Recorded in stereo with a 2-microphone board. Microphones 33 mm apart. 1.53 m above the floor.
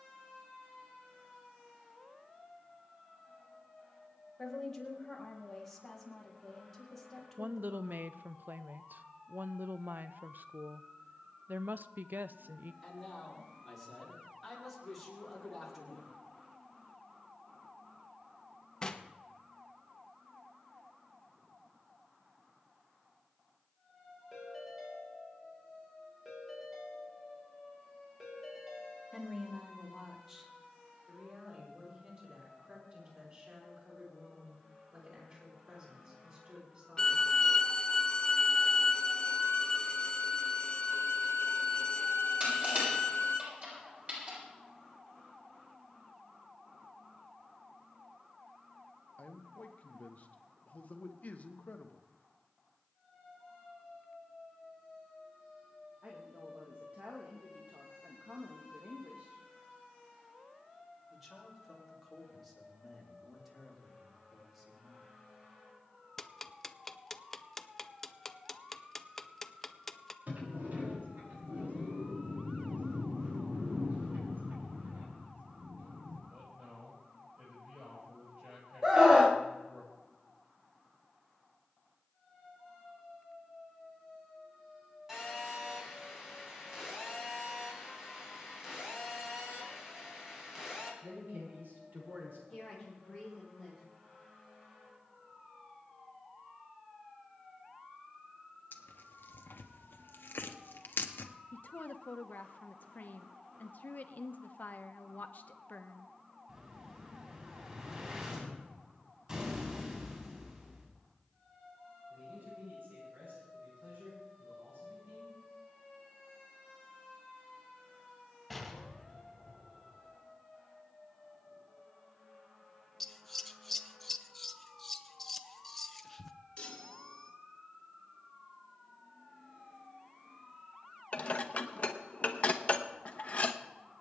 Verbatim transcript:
Beverly drew her arm away spasmodically and took a step toward One little maid from Playmates, one little mind from school. There must be guests in each... And now, I said, I must wish you a good afternoon. Henry and I will watch. The reality of what he hinted at crept into that shadow-covered room like an actual presence and stood beside him. I am quite convinced, although it is incredible. I don't know about his Italian, but he talks uncommonly good English. The child felt the coldness of men more terribly than the coldness of men. But no, they did the offer with Jack Hector and Bro. Then you came east to boarding school. Here I can breathe and live. He tore the photograph from its frame and threw it into the fire and watched it burn. For the intermediate state of rest will be pleasure, it will also be pain.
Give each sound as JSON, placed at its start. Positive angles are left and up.
{"t": 4.4, "sound": "a woman speaking", "side_deg": 5, "distance_m": 3.5}
{"t": 7.4, "sound": "a woman speaking", "side_deg": -65, "distance_m": 0.5}
{"t": 12.8, "sound": "a man speaking", "side_deg": 0, "distance_m": 5.5}
{"t": 18.8, "sound": "knocking", "side_deg": 25, "distance_m": 0.9}
{"t": 24.3, "sound": "a ringtone", "side_deg": -10, "distance_m": 5.0}
{"t": 29.1, "sound": "a woman speaking", "side_deg": -15, "distance_m": 2.5}
{"t": 31.1, "sound": "a woman speaking", "side_deg": -35, "distance_m": 7.5}
{"t": 37.0, "sound": "a violin", "side_deg": 25, "distance_m": 0.9}
{"t": 42.4, "sound": "crushing", "side_deg": -40, "distance_m": 7.0}
{"t": 49.2, "sound": "a man speaking", "side_deg": 45, "distance_m": 1.1}
{"t": 56.0, "sound": "a woman speaking", "side_deg": -55, "distance_m": 2.0}
{"t": 61.1, "sound": "a man speaking", "side_deg": -5, "distance_m": 4.5}
{"t": 66.2, "sound": "ticking", "side_deg": 10, "distance_m": 0.5}
{"t": 70.3, "sound": "a sliding door", "side_deg": -65, "distance_m": 6.5}
{"t": 76.3, "sound": "a man speaking", "side_deg": -35, "distance_m": 6.5}
{"t": 78.8, "sound": "a scream", "side_deg": -25, "distance_m": 1.2}
{"t": 85.1, "sound": "a phone buzzing", "side_deg": -15, "distance_m": 5.5}
{"t": 91.0, "sound": "a man speaking", "side_deg": -70, "distance_m": 7.0}
{"t": 92.5, "sound": "a woman speaking", "side_deg": -5, "distance_m": 7.0}
{"t": 98.7, "sound": "tearing paper", "side_deg": 85, "distance_m": 1.0}
{"t": 101.5, "sound": "a woman speaking", "side_deg": 60, "distance_m": 0.9}
{"t": 106.5, "sound": "an explosion", "side_deg": -25, "distance_m": 7.0}
{"t": 112.1, "sound": "a man speaking", "side_deg": -60, "distance_m": 8.5}
{"t": 118.5, "sound": "an explosion", "side_deg": -5, "distance_m": 3.0}
{"t": 123.0, "sound": "scissors", "side_deg": 10, "distance_m": 0.5}
{"t": 126.6, "sound": "a chime", "side_deg": 30, "distance_m": 2.5}
{"t": 131.1, "sound": "dishes clattering", "side_deg": 40, "distance_m": 0.9}